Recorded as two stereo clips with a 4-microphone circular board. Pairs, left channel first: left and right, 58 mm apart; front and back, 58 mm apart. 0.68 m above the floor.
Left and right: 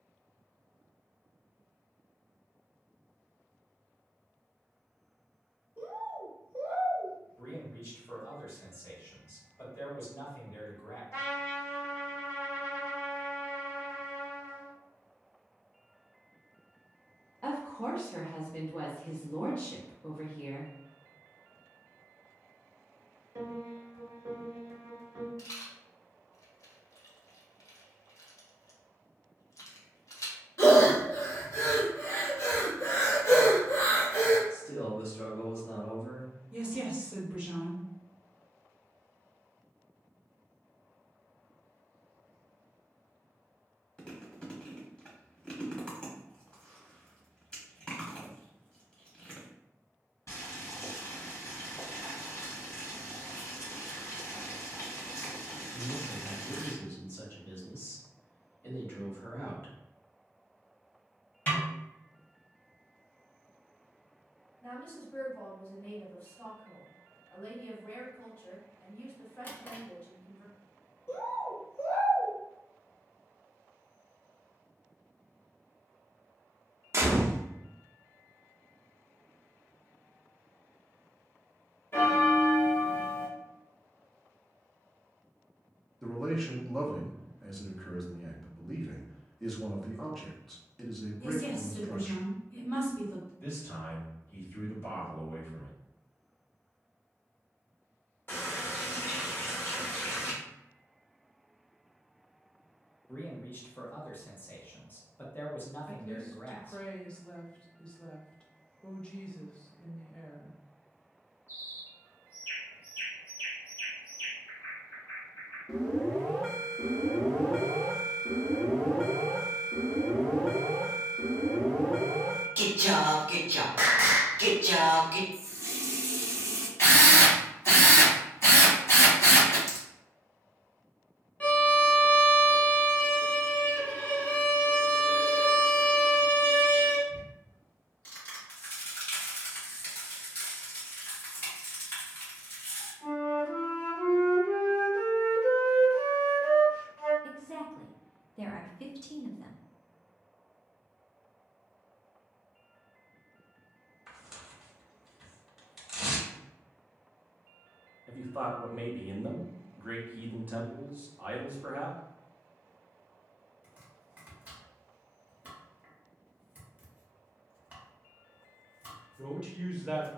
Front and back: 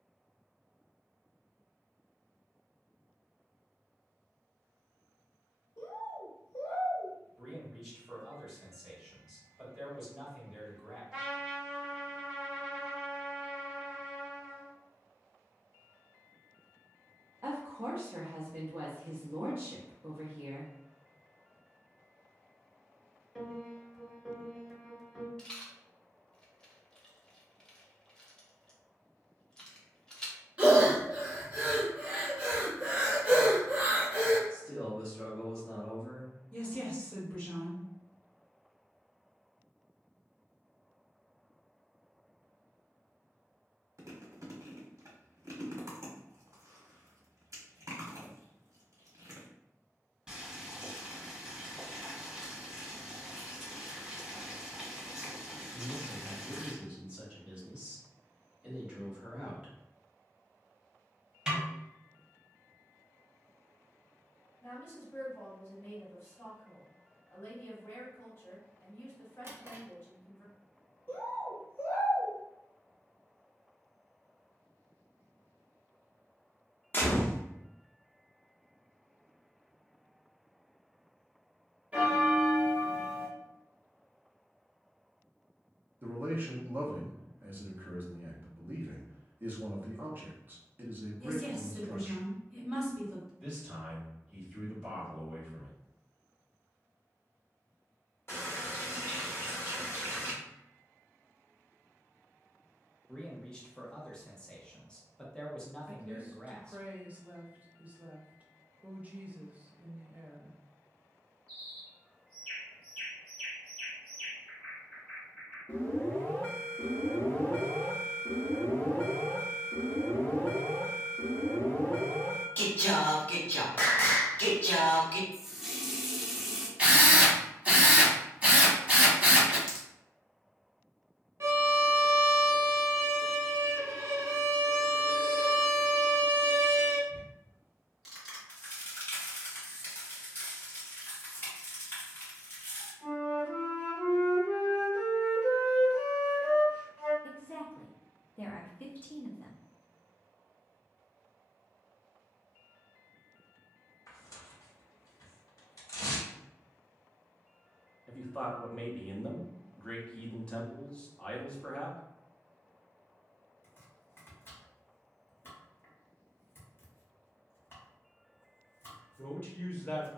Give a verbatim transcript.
Brian reached for other sensations, but there was nothing there to grab. Of course her husband was his lordship over here. Still, the struggle was not over. Yes, yes, said Brajan. And they drove her out. Now Missus Birdwald was a native of Stockholm, a lady of rare culture, and used the French language in conver- The relation loving, as it occurs in the act of believing, is one of the objects. It is a break yes, yes, from the It must be the... This time, he threw the bottle away from it. Brian reached for other sensations, but there was nothing At there to grasp. To pray is left, is left. O Jesus, in the air. Good job, good job, good job, good. Have you thought what may be in them? Great heathen temples, idols perhaps? Don't use that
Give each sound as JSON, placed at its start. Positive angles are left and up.
{"t": 5.8, "sound": "a bird", "azimuth_deg": -30, "distance_m": 0.7}
{"t": 7.4, "sound": "a man speaking", "azimuth_deg": 100, "distance_m": 1.6}
{"t": 11.1, "sound": "a trumpet", "azimuth_deg": 110, "distance_m": 1.6}
{"t": 17.4, "sound": "a woman speaking", "azimuth_deg": 150, "distance_m": 0.6}
{"t": 23.4, "sound": "a piano", "azimuth_deg": -85, "distance_m": 0.7}
{"t": 25.4, "sound": "a rattle", "azimuth_deg": 80, "distance_m": 0.6}
{"t": 30.6, "sound": "breathing", "azimuth_deg": 115, "distance_m": 1.3}
{"t": 34.5, "sound": "a man speaking", "azimuth_deg": 90, "distance_m": 1.3}
{"t": 36.5, "sound": "a woman speaking", "azimuth_deg": -40, "distance_m": 1.2}
{"t": 44.0, "sound": "chewing", "azimuth_deg": 165, "distance_m": 1.0}
{"t": 50.3, "sound": "boiling", "azimuth_deg": 105, "distance_m": 1.8}
{"t": 55.7, "sound": "a man speaking", "azimuth_deg": 115, "distance_m": 1.5}
{"t": 61.5, "sound": "a snare drum", "azimuth_deg": 115, "distance_m": 0.9}
{"t": 64.6, "sound": "a woman speaking", "azimuth_deg": 40, "distance_m": 1.6}
{"t": 69.4, "sound": "a drawer", "azimuth_deg": 145, "distance_m": 0.6}
{"t": 71.1, "sound": "a bird", "azimuth_deg": 50, "distance_m": 1.4}
{"t": 76.9, "sound": "a gunshot", "azimuth_deg": -50, "distance_m": 0.5}
{"t": 81.9, "sound": "a bell", "azimuth_deg": 120, "distance_m": 0.9}
{"t": 86.0, "sound": "a man speaking", "azimuth_deg": 170, "distance_m": 0.7}
{"t": 91.2, "sound": "a woman speaking", "azimuth_deg": 90, "distance_m": 1.6}
{"t": 93.4, "sound": "a man speaking", "azimuth_deg": 80, "distance_m": 1.6}
{"t": 98.3, "sound": "a running tap", "azimuth_deg": 45, "distance_m": 1.2}
{"t": 103.1, "sound": "a man speaking", "azimuth_deg": 70, "distance_m": 0.6}
{"t": 105.9, "sound": "a woman speaking", "azimuth_deg": 140, "distance_m": 0.5}
{"t": 111.5, "sound": "a bird", "azimuth_deg": 65, "distance_m": 1.5}
{"t": 115.7, "sound": "an alarm", "azimuth_deg": 10, "distance_m": 0.9}
{"t": 122.6, "sound": "singing", "azimuth_deg": -45, "distance_m": 0.7}
{"t": 125.3, "sound": "a running tap", "azimuth_deg": -90, "distance_m": 0.6}
{"t": 126.8, "sound": "a drill", "azimuth_deg": 115, "distance_m": 1.4}
{"t": 129.7, "sound": "a pop", "azimuth_deg": 105, "distance_m": 1.4}
{"t": 131.4, "sound": "a violin", "azimuth_deg": 150, "distance_m": 0.6}
{"t": 137.1, "sound": "ticking", "azimuth_deg": 90, "distance_m": 1.3}
{"t": 138.5, "sound": "a crack", "azimuth_deg": 50, "distance_m": 1.3}
{"t": 143.0, "sound": "a flute", "azimuth_deg": 45, "distance_m": 1.5}
{"t": 147.2, "sound": "a woman speaking", "azimuth_deg": 20, "distance_m": 0.5}
{"t": 154.1, "sound": "tearing paper", "azimuth_deg": -5, "distance_m": 0.8}
{"t": 158.1, "sound": "a man speaking", "azimuth_deg": -55, "distance_m": 0.6}
{"t": 163.6, "sound": "chopping", "azimuth_deg": -35, "distance_m": 0.8}
{"t": 169.2, "sound": "a woman speaking", "azimuth_deg": -25, "distance_m": 0.9}